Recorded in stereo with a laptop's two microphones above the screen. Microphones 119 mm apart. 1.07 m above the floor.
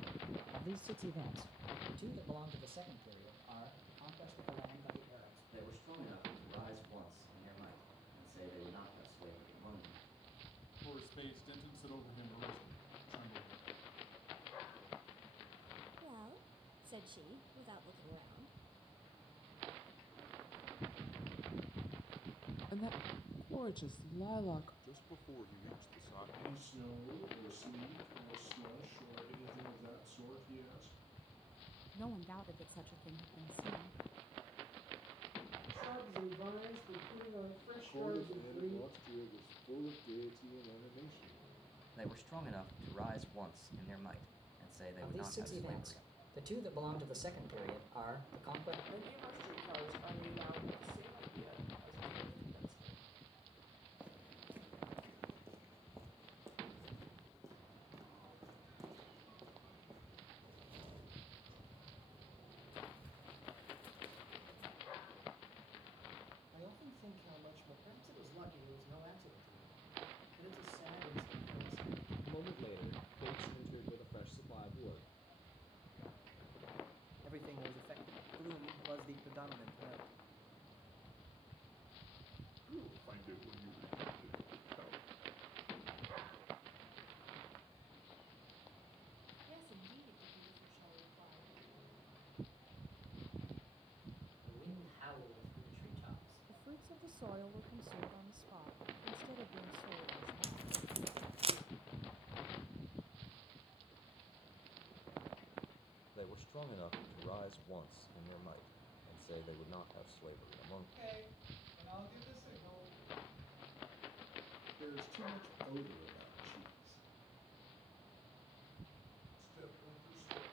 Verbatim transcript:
Of these six events, the two that belong to the second period are the conquest of the land by the Arabs. They were strong enough to rise once in their might and say they would not have slavery among them. For a space, Denton stood over him arrested, trembling. Well, said she, without looking round. And that gorgeous lilac just before he reached the side. Any snow or sleet or slush or anything of that sort, he asked. No one doubted that such a thing had been seen. Shrubs and vines were putting on fresh stars of green. Austria was full of gaiety and animation. They were strong enough to rise once in their might and say they would not have slavery. Events, the two that belong to the second period are the conquest. The Neumar streetcars are new now with the same idea as the independence. I often think how much, but perhaps it was lucky there was no accident to it. But it's a sad instance. A moment later, Bates entered with a fresh supply of wood. Everything was effective. Gloom was the predominant note. You'll find it when you reach the tower. Yes, indeed, the producer shall reply. The wind howled through the treetops. The fruits of the soil were consumed on the spot, instead of being sold as land. They were strong enough to rise once in their might and say they would not have slavery among them. Okay, and I'll give the signal. There's too much odor about cheese. Step over step.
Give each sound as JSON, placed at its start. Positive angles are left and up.
{"t": 0.5, "sound": "a man speaking", "side_deg": 5, "distance_m": 0.5}
{"t": 5.5, "sound": "a man speaking", "side_deg": -85, "distance_m": 7.0}
{"t": 10.8, "sound": "a man speaking", "side_deg": 50, "distance_m": 2.5}
{"t": 16.0, "sound": "a woman speaking", "side_deg": -45, "distance_m": 0.9}
{"t": 22.7, "sound": "a woman speaking", "side_deg": 45, "distance_m": 0.7}
{"t": 24.8, "sound": "a man speaking", "side_deg": 40, "distance_m": 0.6}
{"t": 26.4, "sound": "a man speaking", "side_deg": -85, "distance_m": 7.0}
{"t": 31.9, "sound": "a woman speaking", "side_deg": 15, "distance_m": 0.6}
{"t": 35.7, "sound": "a woman speaking", "side_deg": -65, "distance_m": 3.5}
{"t": 37.8, "sound": "a man speaking", "side_deg": 30, "distance_m": 1.9}
{"t": 42.0, "sound": "a man speaking", "side_deg": 0, "distance_m": 1.1}
{"t": 45.0, "sound": "a man speaking", "side_deg": -35, "distance_m": 1.7}
{"t": 48.9, "sound": "a woman speaking", "side_deg": -40, "distance_m": 5.0}
{"t": 54.0, "sound": "footsteps", "side_deg": -10, "distance_m": 1.0}
{"t": 60.4, "sound": "a cupboard door", "side_deg": -50, "distance_m": 3.0}
{"t": 66.5, "sound": "a man speaking", "side_deg": -65, "distance_m": 2.5}
{"t": 67.8, "sound": "a man speaking", "side_deg": -65, "distance_m": 2.5}
{"t": 72.3, "sound": "a man speaking", "side_deg": 50, "distance_m": 0.9}
{"t": 77.2, "sound": "a man speaking", "side_deg": -15, "distance_m": 2.0}
{"t": 82.7, "sound": "a man speaking", "side_deg": -25, "distance_m": 2.5}
{"t": 89.5, "sound": "a woman speaking", "side_deg": -85, "distance_m": 2.5}
{"t": 94.4, "sound": "a man speaking", "side_deg": -85, "distance_m": 7.5}
{"t": 96.5, "sound": "a woman speaking", "side_deg": -40, "distance_m": 0.6}
{"t": 100.4, "sound": "tape being pulled", "side_deg": -55, "distance_m": 0.6}
{"t": 106.2, "sound": "a man speaking", "side_deg": 55, "distance_m": 0.7}
{"t": 111.0, "sound": "a woman speaking", "side_deg": -70, "distance_m": 6.5}
{"t": 114.8, "sound": "a man speaking", "side_deg": -75, "distance_m": 1.7}
{"t": 119.4, "sound": "a woman speaking", "side_deg": -90, "distance_m": 7.0}